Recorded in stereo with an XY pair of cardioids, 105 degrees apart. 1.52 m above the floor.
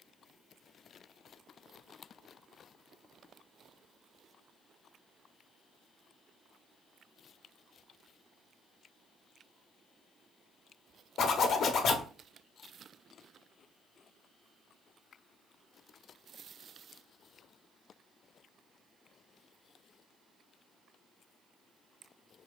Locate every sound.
11.2 s a zipper: 65° left, 0.6 m